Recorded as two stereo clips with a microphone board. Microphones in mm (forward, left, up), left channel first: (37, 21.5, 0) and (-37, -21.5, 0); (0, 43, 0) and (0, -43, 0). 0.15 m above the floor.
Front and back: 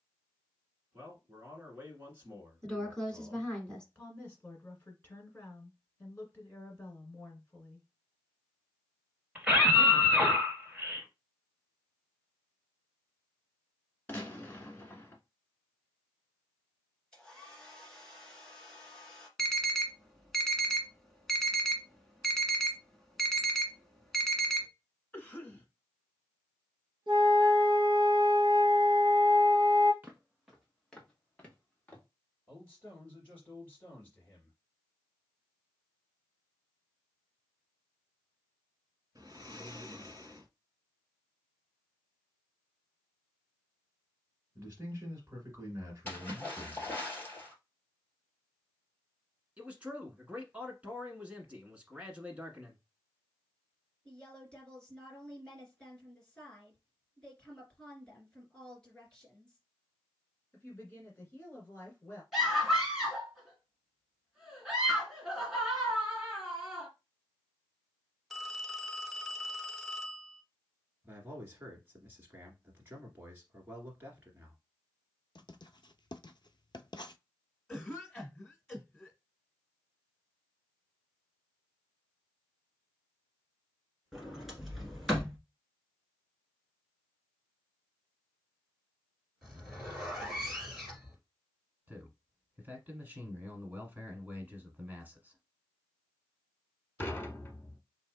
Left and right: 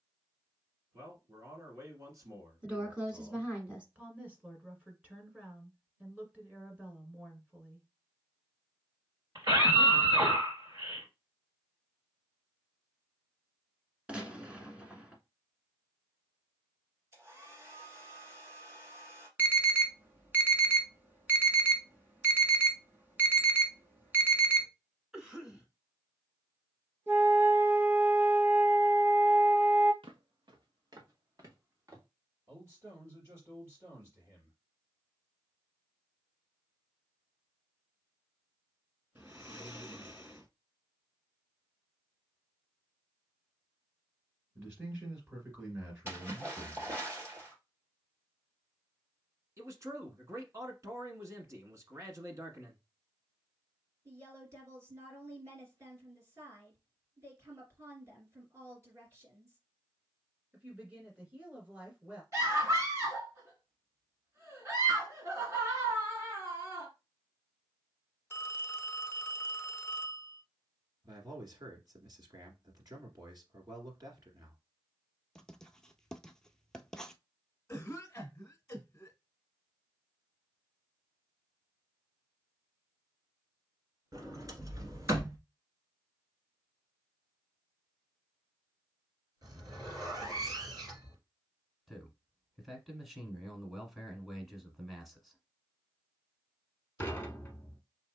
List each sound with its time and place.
0.9 s a man speaking: 100° right, 1.7 m
2.6 s a woman speaking: 35° right, 1.5 m
4.0 s a woman speaking: 25° right, 1.8 m
9.3 s a scream: 75° right, 2.5 m
14.1 s a gunshot: 20° right, 1.1 m
17.1 s a hair dryer: 45° right, 1.7 m
19.4 s an alarm: 55° right, 1.3 m
25.1 s a cough: 15° right, 1.2 m
27.1 s a flute: 145° right, 1.3 m
30.0 s footsteps: 80° right, 0.8 m; by 32.0 s 40° right, 2 m
32.5 s a man speaking: 40° right, 2.5 m
39.1 s snoring: 145° right, 1.7 m
44.5 s a man speaking: 120° right, 1.7 m
46.1 s a splash: 35° right, 2 m
49.6 s a man speaking: 85° right, 1.2 m
54.0 s a woman speaking: 45° right, 2.5 m
60.5 s a woman speaking: 25° right, 1.6 m
62.3 s a scream: 65° right, 1.9 m
68.3 s a phone ringing: 120° left, 0.7 m
71.0 s a man speaking: 95° right, 1.8 m
75.3 s writing: 5° left, 0.5 m
77.7 s a cough: 65° left, 1.6 m
84.1 s a sliding door: 65° right, 1.4 m
89.4 s a zipper: 65° right, 2.5 m
91.9 s a man speaking: straight behind, 1.3 m
97.0 s dishes clattering: 60° left, 0.8 m